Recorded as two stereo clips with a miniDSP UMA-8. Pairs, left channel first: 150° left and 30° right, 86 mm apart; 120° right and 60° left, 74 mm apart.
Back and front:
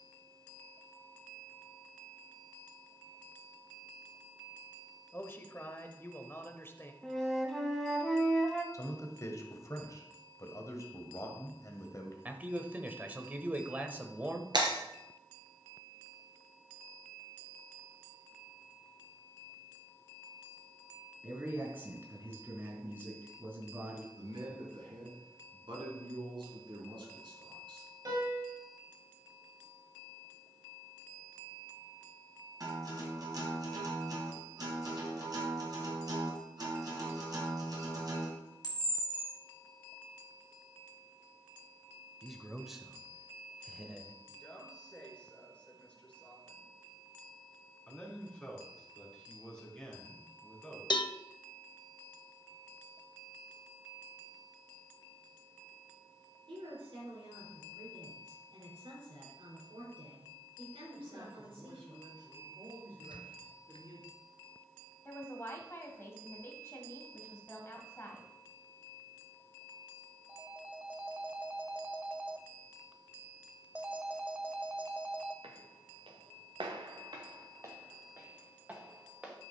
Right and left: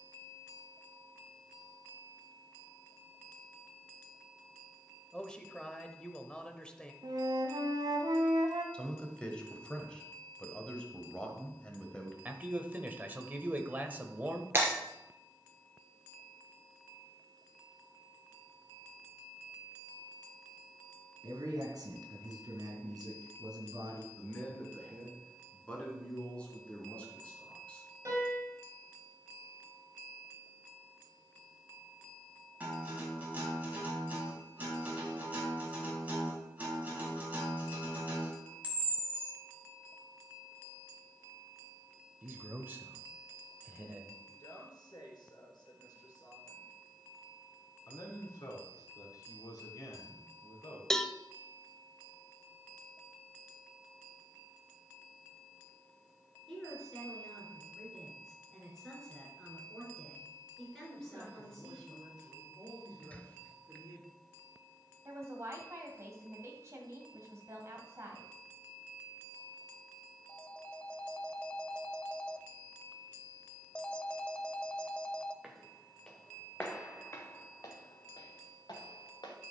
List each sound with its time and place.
5.1 s a man speaking: straight behind, 1.1 m
7.0 s a flute: 60° left, 1.3 m
8.7 s a man speaking: 175° left, 1.7 m
12.2 s a man speaking: 20° left, 1.0 m
14.5 s breaking glass: 5° left, 2.5 m
21.2 s a man speaking: 35° left, 3 m
24.2 s a man speaking: 45° right, 4 m
28.1 s a piano: 15° left, 5.5 m
32.6 s a guitar: straight ahead, 3 m
38.6 s a camera shutter: 125° left, 2.5 m
42.2 s a man speaking: 50° left, 0.9 m
44.2 s a woman speaking: 135° right, 4 m
47.9 s a man speaking: 130° right, 3.5 m
50.9 s a cowbell: 160° left, 0.5 m
56.5 s a woman speaking: 35° right, 5 m
61.0 s a man speaking: 10° left, 4 m
63.0 s a squeak: 170° left, 0.9 m
65.0 s a woman speaking: 100° left, 2.5 m
70.3 s a phone ringing: 75° right, 0.5 m
75.4 s footsteps: 20° right, 2 m; by 79.3 s 110° right, 3 m